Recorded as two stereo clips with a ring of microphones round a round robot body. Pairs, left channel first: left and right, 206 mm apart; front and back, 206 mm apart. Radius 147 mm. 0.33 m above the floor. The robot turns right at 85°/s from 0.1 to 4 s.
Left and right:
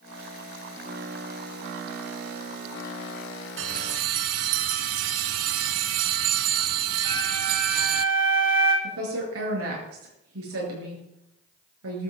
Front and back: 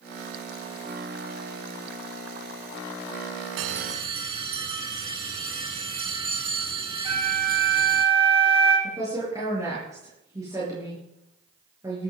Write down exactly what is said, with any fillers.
Professor Aronnax, he said to me, "Are you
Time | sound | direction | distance
3.6 | a bell | 140° right | 0.6 m
7.0 | a flute | 110° right | 3 m
8.8 | a woman speaking | 100° right | 7 m